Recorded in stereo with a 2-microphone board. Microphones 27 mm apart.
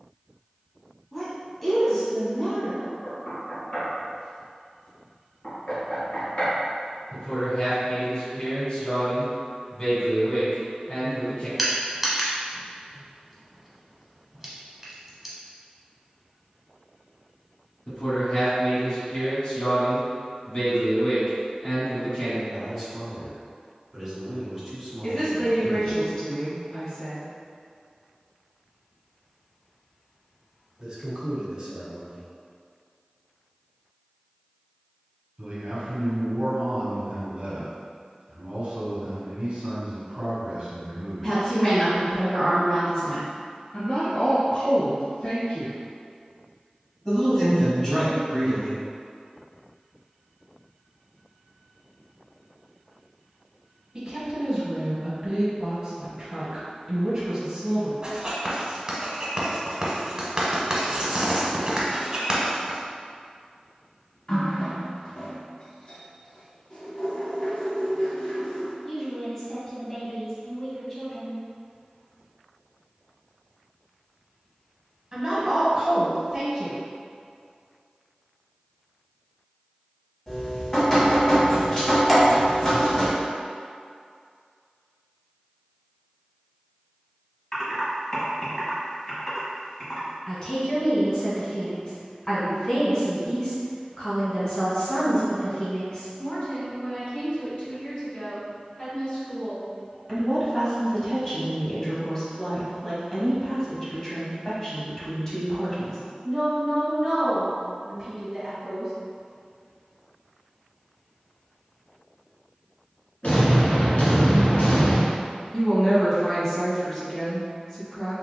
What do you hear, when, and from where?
1.1 s a woman speaking: 5° left (ahead or behind), 1.3 m
2.8 s knocking: 50° left (ahead or behind), 1.7 m
7.1 s a man speaking: 35° left (ahead or behind), 1.5 m
11.6 s crushing: 5° right (ahead or behind), 0.9 m
17.9 s a man speaking: 40° left (ahead or behind), 1.4 m
22.5 s a man speaking: 10° right (ahead or behind), 1.8 m
25.0 s a woman speaking: 40° left (ahead or behind), 1.7 m
30.8 s a man speaking: 30° right (ahead or behind), 1.5 m
35.4 s a man speaking: 50° right (ahead or behind), 1.4 m
41.2 s a woman speaking: 15° left (ahead or behind), 1.1 m
43.7 s a woman speaking: 40° left (ahead or behind), 1.5 m
47.0 s a man speaking: 20° left (ahead or behind), 1.1 m
53.9 s a woman speaking: 25° right (ahead or behind), 1.0 m
58.0 s writing: 25° right (ahead or behind), 0.8 m
64.3 s a running tap: 40° left (ahead or behind), 1.1 m
68.8 s a woman speaking: 10° left (ahead or behind), 1.0 m
75.1 s a woman speaking: 25° right (ahead or behind), 1.1 m
80.3 s dripping: 15° left (ahead or behind), 1.8 m
82.1 s dripping: 5° left (ahead or behind), 0.5 m
87.5 s typing on a keyboard: 20° left (ahead or behind), 1.0 m
90.3 s a woman speaking: 30° left (ahead or behind), 1.9 m
96.2 s a woman speaking: 55° left (ahead or behind), 1.7 m
100.1 s a woman speaking: 15° left (ahead or behind), 1.0 m
106.2 s a woman speaking: 10° right (ahead or behind), 1.6 m
113.2 s an explosion: 60° left (ahead or behind), 1.2 m
115.5 s a woman speaking: 20° left (ahead or behind), 1.0 m